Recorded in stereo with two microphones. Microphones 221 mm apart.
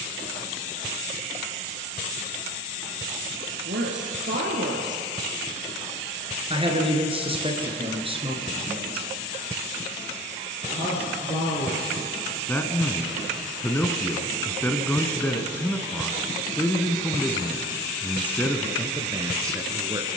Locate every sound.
3.6 s a woman speaking: 55° right (ahead or behind), 2.5 m
6.5 s a man speaking: 25° right (ahead or behind), 2 m
10.7 s a man speaking: 30° left (ahead or behind), 2.5 m
12.5 s a man speaking: 10° left (ahead or behind), 1.1 m
18.8 s a man speaking: 15° right (ahead or behind), 1.5 m